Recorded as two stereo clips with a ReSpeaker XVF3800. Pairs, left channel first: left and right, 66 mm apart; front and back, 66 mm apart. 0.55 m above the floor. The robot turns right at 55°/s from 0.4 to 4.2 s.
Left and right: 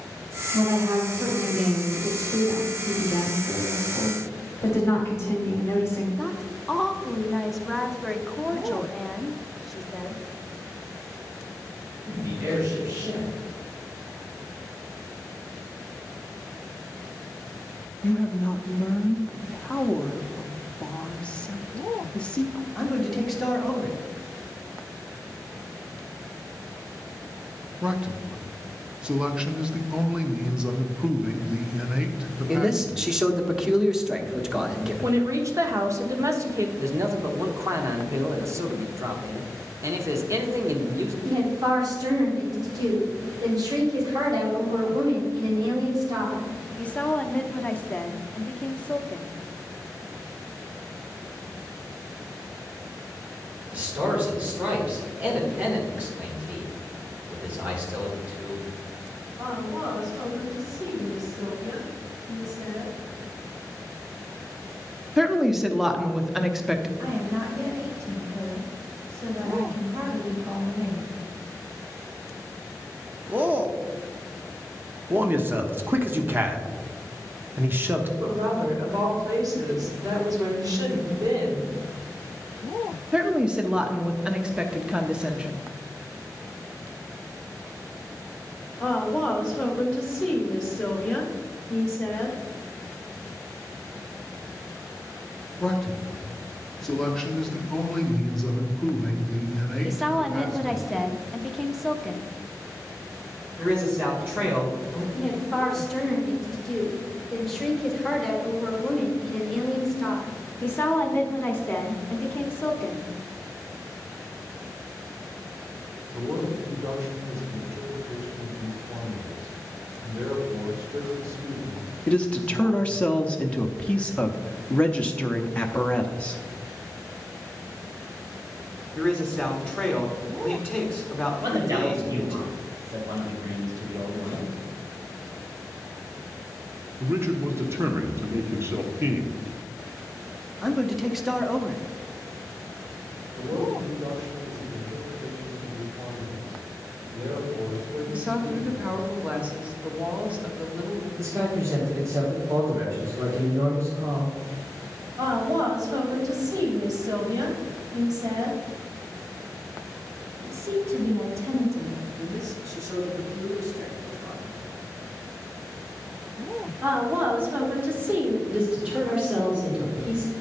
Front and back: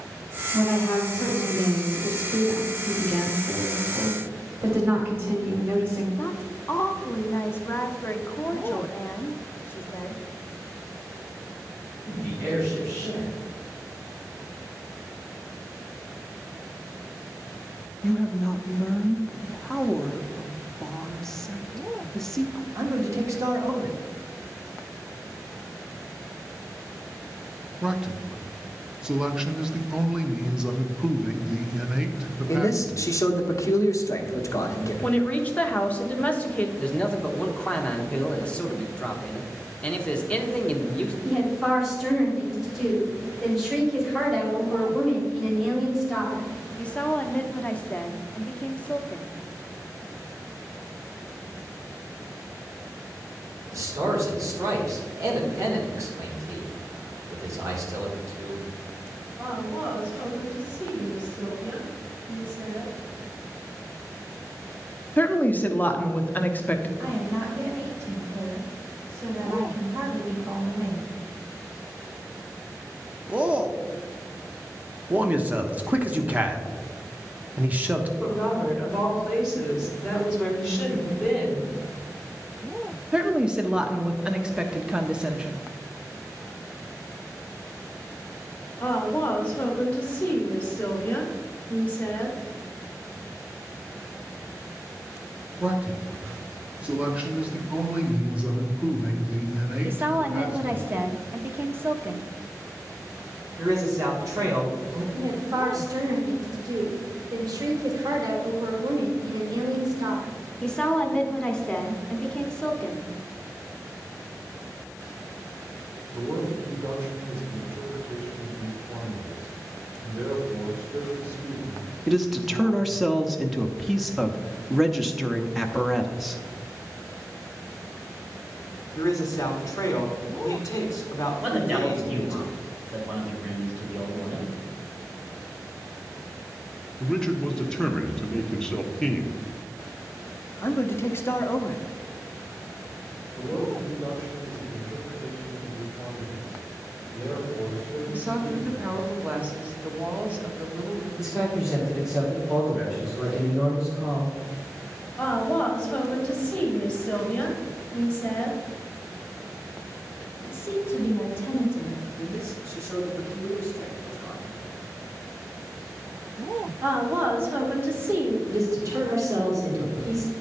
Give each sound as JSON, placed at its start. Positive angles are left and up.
{"t": 0.5, "sound": "a woman speaking", "azimuth_deg": -75, "distance_m": 1.4}
{"t": 6.2, "sound": "a woman speaking", "azimuth_deg": 0, "distance_m": 0.7}
{"t": 12.1, "sound": "a man speaking", "azimuth_deg": -140, "distance_m": 3.5}
{"t": 18.0, "sound": "a woman speaking", "azimuth_deg": 65, "distance_m": 0.6}
{"t": 22.8, "sound": "a man speaking", "azimuth_deg": 180, "distance_m": 1.4}
{"t": 27.8, "sound": "a man speaking", "azimuth_deg": -130, "distance_m": 0.6}
{"t": 32.5, "sound": "a man speaking", "azimuth_deg": -10, "distance_m": 0.9}
{"t": 35.0, "sound": "a woman speaking", "azimuth_deg": -65, "distance_m": 1.1}
{"t": 36.8, "sound": "a man speaking", "azimuth_deg": -70, "distance_m": 1.0}
{"t": 41.2, "sound": "a woman speaking", "azimuth_deg": -95, "distance_m": 2.5}
{"t": 46.8, "sound": "a woman speaking", "azimuth_deg": 40, "distance_m": 0.7}
{"t": 53.7, "sound": "a man speaking", "azimuth_deg": -155, "distance_m": 2.5}
{"t": 59.4, "sound": "a woman speaking", "azimuth_deg": -120, "distance_m": 3.5}
{"t": 65.2, "sound": "a woman speaking", "azimuth_deg": -5, "distance_m": 0.7}
{"t": 67.0, "sound": "a woman speaking", "azimuth_deg": -135, "distance_m": 3.0}
{"t": 73.3, "sound": "a man speaking", "azimuth_deg": -130, "distance_m": 0.7}
{"t": 75.1, "sound": "a man speaking", "azimuth_deg": -130, "distance_m": 0.9}
{"t": 78.2, "sound": "a woman speaking", "azimuth_deg": -100, "distance_m": 3.0}
{"t": 83.1, "sound": "a woman speaking", "azimuth_deg": -135, "distance_m": 0.6}
{"t": 88.8, "sound": "a woman speaking", "azimuth_deg": 25, "distance_m": 1.2}
{"t": 95.6, "sound": "a man speaking", "azimuth_deg": 160, "distance_m": 1.3}
{"t": 99.8, "sound": "a woman speaking", "azimuth_deg": -175, "distance_m": 0.7}
{"t": 103.6, "sound": "a man speaking", "azimuth_deg": -150, "distance_m": 1.8}
{"t": 105.1, "sound": "a woman speaking", "azimuth_deg": 175, "distance_m": 1.5}
{"t": 110.6, "sound": "a woman speaking", "azimuth_deg": 60, "distance_m": 0.9}
{"t": 116.1, "sound": "a man speaking", "azimuth_deg": -130, "distance_m": 2.5}
{"t": 122.1, "sound": "a man speaking", "azimuth_deg": 95, "distance_m": 0.6}
{"t": 128.9, "sound": "a man speaking", "azimuth_deg": 5, "distance_m": 1.6}
{"t": 131.4, "sound": "a man speaking", "azimuth_deg": -115, "distance_m": 2.5}
{"t": 137.0, "sound": "a man speaking", "azimuth_deg": -75, "distance_m": 0.8}
{"t": 140.6, "sound": "a man speaking", "azimuth_deg": -5, "distance_m": 0.7}
{"t": 143.3, "sound": "a man speaking", "azimuth_deg": -95, "distance_m": 3.0}
{"t": 148.1, "sound": "a woman speaking", "azimuth_deg": -140, "distance_m": 1.1}
{"t": 151.2, "sound": "a man speaking", "azimuth_deg": -105, "distance_m": 1.5}
{"t": 155.2, "sound": "a woman speaking", "azimuth_deg": -75, "distance_m": 2.0}
{"t": 160.4, "sound": "a woman speaking", "azimuth_deg": -55, "distance_m": 1.9}
{"t": 162.2, "sound": "a man speaking", "azimuth_deg": -135, "distance_m": 3.5}
{"t": 166.8, "sound": "a woman speaking", "azimuth_deg": -140, "distance_m": 1.5}
{"t": 168.5, "sound": "a man speaking", "azimuth_deg": -160, "distance_m": 1.8}